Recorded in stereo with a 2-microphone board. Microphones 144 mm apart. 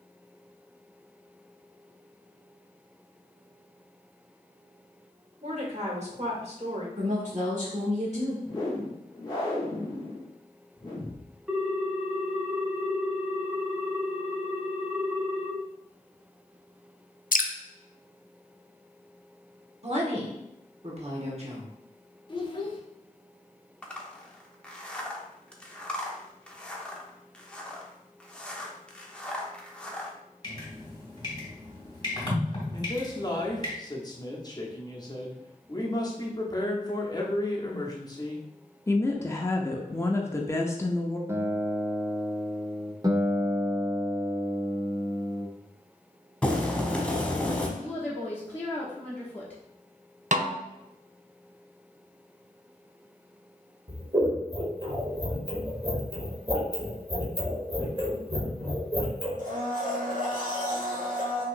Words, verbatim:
Mordecai was quite the story. Promote those whom you do. Plenty, replied Ojo. In this life, said Smith, shaking his head, we must be prepared for every emergency. He meant to have it one of the best in the world. You other boys, clear out from underfoot.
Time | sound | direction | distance
5.4 | a woman speaking | 50° right (ahead or behind) | 1.7 m
7.0 | a woman speaking | 50° right (ahead or behind) | 1.3 m
8.4 | a whoosh | 25° left (ahead or behind) | 1.7 m
11.5 | a ringtone | 5° right (ahead or behind) | 0.8 m
17.3 | dripping | 70° left (ahead or behind) | 0.6 m
19.8 | a woman speaking | 45° right (ahead or behind) | 1.1 m
22.3 | a child speaking | 35° left (ahead or behind) | 1.0 m
23.8 | a zipper | 10° left (ahead or behind) | 0.8 m
30.4 | dripping | 30° left (ahead or behind) | 2.5 m
32.7 | a man speaking | 30° left (ahead or behind) | 1.0 m
38.9 | a woman speaking | 20° left (ahead or behind) | 0.6 m
41.3 | a guitar | 15° right (ahead or behind) | 0.5 m
43.0 | a guitar | 25° right (ahead or behind) | 0.8 m
46.4 | boiling | 10° left (ahead or behind) | 1.0 m
47.8 | a woman speaking | 15° left (ahead or behind) | 1.0 m
50.3 | a snare drum | 60° right (ahead or behind) | 0.5 m
53.9 | scissors | 30° right (ahead or behind) | 1.5 m
59.4 | a blender | 70° right (ahead or behind) | 2.5 m